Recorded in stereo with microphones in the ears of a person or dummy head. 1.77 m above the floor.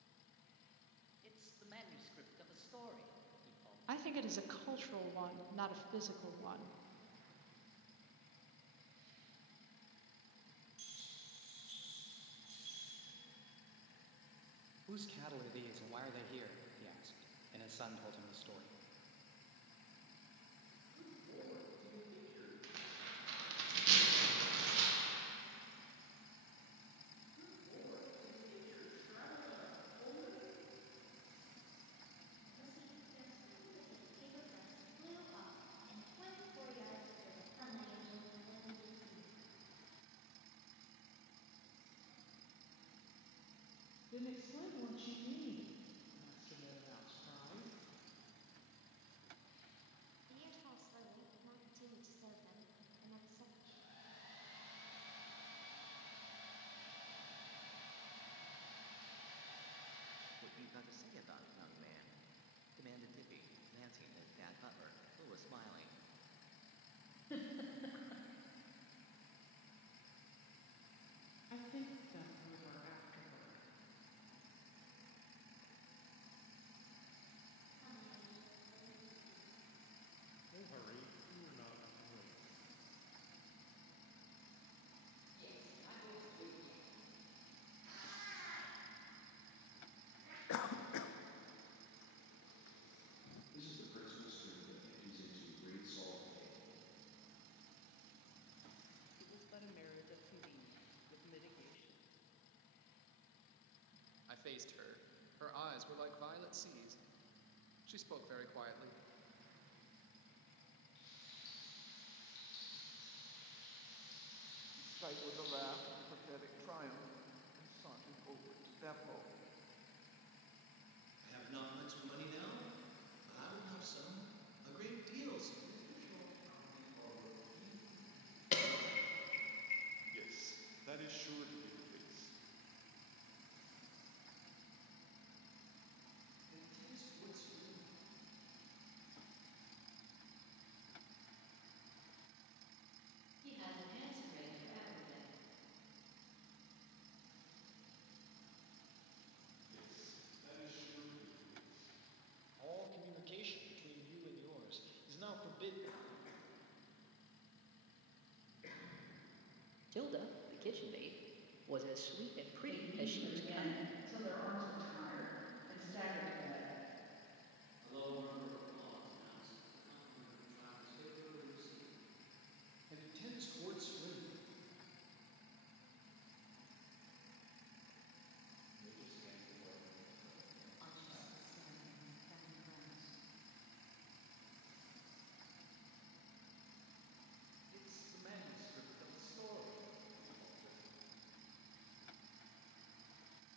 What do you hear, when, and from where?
1.2 s a man speaking: 5° right (ahead or behind), 0.9 m
3.9 s a woman speaking: 75° right (ahead or behind), 0.6 m
10.8 s keys jangling: 45° right (ahead or behind), 3.5 m
14.9 s a man speaking: 30° right (ahead or behind), 0.7 m
20.9 s a woman speaking: 70° right (ahead or behind), 2 m
22.6 s tearing paper: 65° right (ahead or behind), 1.5 m
27.4 s a woman speaking: 80° left, 3.5 m
32.5 s a woman speaking: 50° left (ahead or behind), 3 m
34.1 s a woman speaking: centre (ahead or behind), 1.4 m
37.5 s a woman speaking: 60° right (ahead or behind), 4 m
44.1 s a woman speaking: 30° left (ahead or behind), 0.7 m
50.3 s a woman speaking: 80° right, 0.7 m
53.6 s a hair dryer: 90° left, 3 m
60.4 s a man speaking: 65° right (ahead or behind), 0.7 m
67.3 s a giggle: 10° left (ahead or behind), 1.2 m
71.5 s a woman speaking: 35° left (ahead or behind), 0.7 m
77.8 s a woman speaking: 5° right (ahead or behind), 4 m
80.5 s a man speaking: 35° left (ahead or behind), 0.6 m
85.3 s a man speaking: 25° left (ahead or behind), 3 m
87.8 s a cat meowing: 60° right (ahead or behind), 2.5 m
90.5 s a cough: 75° left (ahead or behind), 0.5 m
93.5 s a man speaking: 45° left (ahead or behind), 1.5 m
99.2 s a woman speaking: 45° left (ahead or behind), 0.5 m
104.3 s a man speaking: 80° right, 0.6 m
111.0 s frying: 65° left (ahead or behind), 2.5 m
114.8 s a woman speaking: 15° right (ahead or behind), 0.9 m
121.2 s a man speaking: 80° right, 1.6 m
125.6 s a man speaking: 80° right, 2.5 m
128.5 s an alarm: 40° left (ahead or behind), 1.0 m
130.1 s a man speaking: 45° right (ahead or behind), 0.9 m
136.5 s a man speaking: 85° right, 3.5 m
143.4 s a woman speaking: 45° right (ahead or behind), 4 m
149.7 s a man speaking: 60° right (ahead or behind), 3 m
152.6 s a man speaking: 30° right (ahead or behind), 0.9 m
155.8 s a cough: 40° left (ahead or behind), 1.4 m
159.9 s a man speaking: 45° right (ahead or behind), 0.6 m
162.7 s a woman speaking: 15° right (ahead or behind), 3 m
167.8 s a man speaking: 50° right (ahead or behind), 2 m
172.9 s a man speaking: 25° right (ahead or behind), 1.0 m
178.8 s a man speaking: 10° left (ahead or behind), 2.5 m
180.8 s a woman speaking: 15° left (ahead or behind), 1.6 m
187.7 s a man speaking: 50° right (ahead or behind), 0.9 m